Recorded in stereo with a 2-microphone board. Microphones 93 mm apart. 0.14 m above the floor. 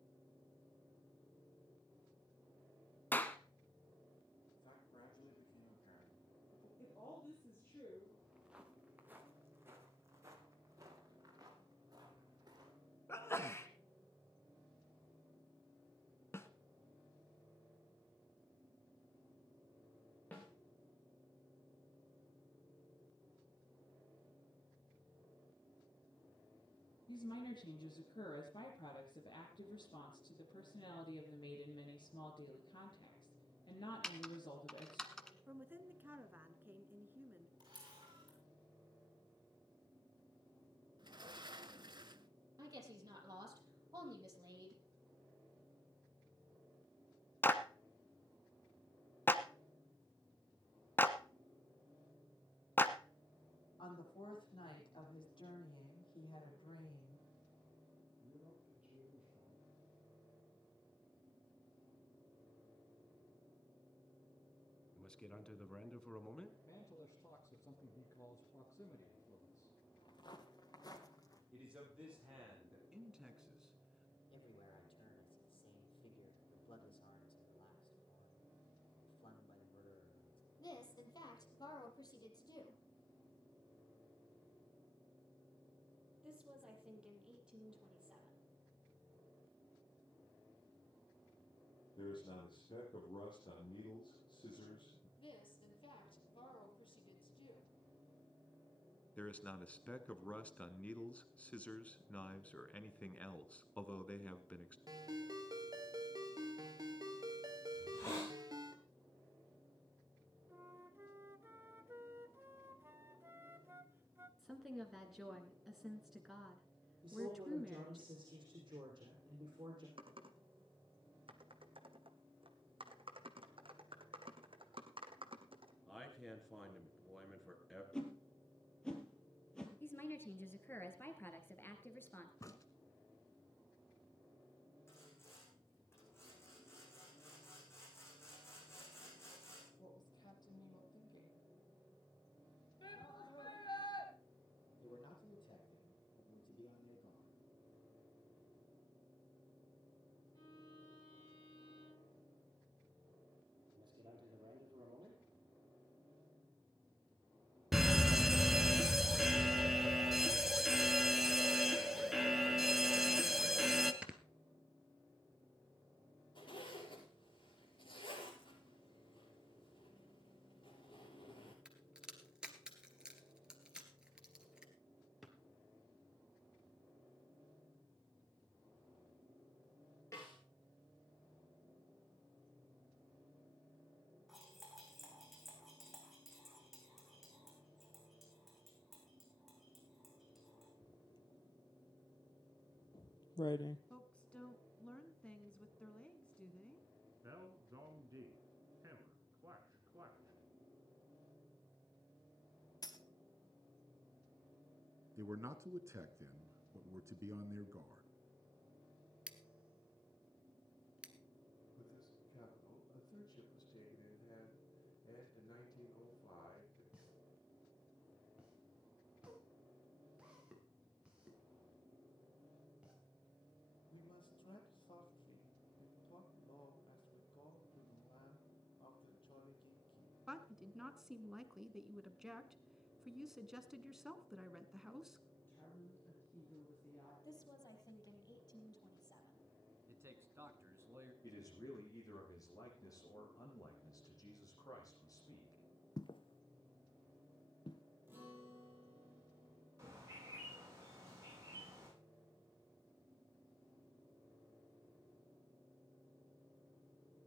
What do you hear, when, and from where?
3.1 s a clap: 20° left (ahead or behind), 0.9 m
4.5 s a man speaking: 55° left (ahead or behind), 8 m
6.8 s a woman speaking: 25° left (ahead or behind), 4.5 m
8.3 s footsteps: 5° right (ahead or behind), 2.5 m; by 12.8 s 45° right (ahead or behind), 6.5 m
13.1 s a sneeze: 30° left (ahead or behind), 1.4 m
16.3 s a snare drum: 30° left (ahead or behind), 0.9 m
20.3 s a snare drum: 20° left (ahead or behind), 4.5 m
27.1 s a woman speaking: 60° left (ahead or behind), 3 m
34.0 s typing on a keyboard: 5° left (ahead or behind), 1.4 m
35.5 s a woman speaking: 20° right (ahead or behind), 1.5 m
37.6 s a camera shutter: 45° right (ahead or behind), 5.5 m
41.0 s a sliding door: 55° right (ahead or behind), 0.6 m
42.6 s a woman speaking: 40° right (ahead or behind), 4.5 m
47.4 s a clap: 25° left (ahead or behind), 0.9 m
53.8 s a woman speaking: 60° left (ahead or behind), 7 m
58.2 s a man speaking: 15° right (ahead or behind), 5 m
65.0 s a man speaking: 10° left (ahead or behind), 1.1 m
66.7 s a man speaking: 35° left (ahead or behind), 2.5 m
70.0 s footsteps: 60° left (ahead or behind), 3 m; by 71.4 s 40° left (ahead or behind), 2.5 m
71.5 s a man speaking: 10° right (ahead or behind), 5.5 m
72.9 s a man speaking: 5° right (ahead or behind), 1.5 m
74.3 s a man speaking: 75° left (ahead or behind), 5 m
80.6 s a woman speaking: 45° left (ahead or behind), 3.5 m
86.2 s a woman speaking: 10° right (ahead or behind), 5 m
92.0 s a man speaking: 55° left (ahead or behind), 4.5 m
95.2 s a woman speaking: 70° left (ahead or behind), 4 m
99.2 s a man speaking: 15° left (ahead or behind), 1.1 m
104.9 s a ringtone: 45° right (ahead or behind), 1.5 m
107.7 s a hiss: 30° left (ahead or behind), 6 m
110.5 s a flute: 25° right (ahead or behind), 0.9 m
114.4 s a woman speaking: 5° right (ahead or behind), 1.6 m
117.0 s a woman speaking: 50° right (ahead or behind), 5 m
120.0 s typing on a keyboard: 75° right (ahead or behind), 1.2 m
125.9 s a man speaking: centre (ahead or behind), 2.5 m
127.9 s a whoosh: 10° left (ahead or behind), 3 m
129.8 s a woman speaking: 25° left (ahead or behind), 2 m
132.4 s a crack: 35° left (ahead or behind), 1.1 m
134.9 s sawing: 30° left (ahead or behind), 5.5 m
139.8 s a woman speaking: 50° left (ahead or behind), 6 m
142.8 s a shout: 55° left (ahead or behind), 2 m
144.8 s a man speaking: 60° left (ahead or behind), 6 m
150.3 s a violin: 40° left (ahead or behind), 8 m
153.7 s a man speaking: 55° right (ahead or behind), 3.5 m
157.7 s an alarm: 5° right (ahead or behind), 1.2 m
164.0 s snoring: 10° right (ahead or behind), 1.4 m
166.3 s a zipper: 60° left (ahead or behind), 8 m
171.7 s a crack: 10° right (ahead or behind), 2 m
175.2 s a drawer: centre (ahead or behind), 2 m
180.1 s a snare drum: 30° left (ahead or behind), 8.5 m
184.3 s cutlery clinking: centre (ahead or behind), 5.5 m
190.8 s writing: 50° left (ahead or behind), 0.7 m
193.9 s a woman speaking: 10° left (ahead or behind), 1.1 m
197.2 s a man speaking: 35° right (ahead or behind), 1.5 m
202.8 s a dropped coin: 45° left (ahead or behind), 1.1 m
205.2 s a man speaking: 30° right (ahead or behind), 1.3 m
209.3 s scissors: 10° right (ahead or behind), 1.0 m
211.8 s a man speaking: 45° left (ahead or behind), 7 m
216.9 s a pop: 10° right (ahead or behind), 5.5 m
223.9 s a man speaking: 65° left (ahead or behind), 4 m
230.3 s a woman speaking: 5° right (ahead or behind), 1.3 m
235.5 s a woman speaking: 20° left (ahead or behind), 3 m
237.2 s a woman speaking: 45° left (ahead or behind), 3.5 m
239.9 s a man speaking: 30° right (ahead or behind), 1.4 m
241.2 s a man speaking: 40° left (ahead or behind), 7 m
246.0 s footsteps: 50° left (ahead or behind), 0.5 m; by 247.8 s 55° left (ahead or behind), 1.7 m
248.1 s a guitar: 25° right (ahead or behind), 5 m
249.8 s a bird: 30° right (ahead or behind), 7.5 m